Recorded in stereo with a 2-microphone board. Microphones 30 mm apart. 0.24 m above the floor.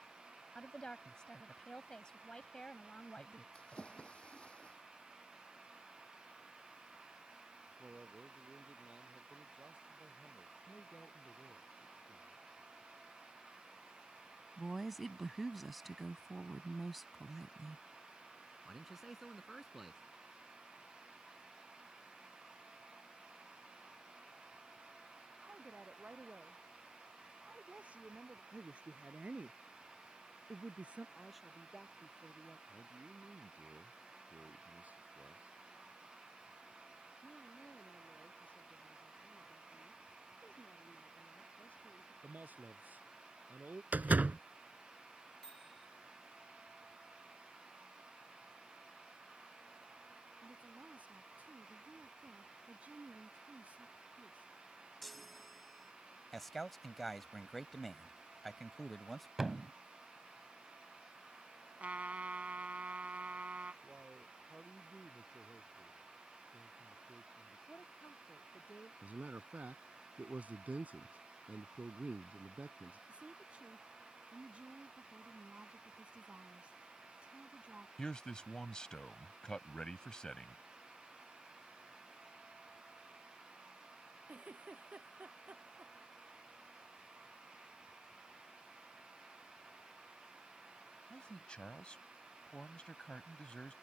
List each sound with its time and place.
0.6 s a woman speaking: 30° left (ahead or behind)
3.5 s a splash: 35° left (ahead or behind)
7.8 s a man speaking: 40° right (ahead or behind)
10.7 s a woman speaking: 80° left
14.6 s a woman speaking: 5° right (ahead or behind)
18.6 s a man speaking: 10° right (ahead or behind)
25.4 s a woman speaking: 45° right (ahead or behind)
28.5 s a woman speaking: 45° right (ahead or behind)
31.1 s a woman speaking: 5° right (ahead or behind)
32.7 s a man speaking: 60° right (ahead or behind)
37.2 s a woman speaking: 50° left (ahead or behind)
42.2 s a man speaking: 70° right (ahead or behind)
43.9 s a door slam: 60° right (ahead or behind)
45.4 s a microwave: 15° left (ahead or behind)
50.4 s a woman speaking: 55° right (ahead or behind)
55.0 s a chime: centre (ahead or behind)
56.3 s a man speaking: 5° left (ahead or behind)
59.4 s a thud: 10° right (ahead or behind)
61.8 s a trumpet: 55° right (ahead or behind)
63.8 s a man speaking: 20° right (ahead or behind)
67.7 s a woman speaking: 85° left
69.0 s a man speaking: 60° right (ahead or behind)
73.1 s a woman speaking: 40° right (ahead or behind)
78.0 s a man speaking: 25° left (ahead or behind)
84.3 s a giggle: 60° right (ahead or behind)
91.1 s a man speaking: 35° left (ahead or behind)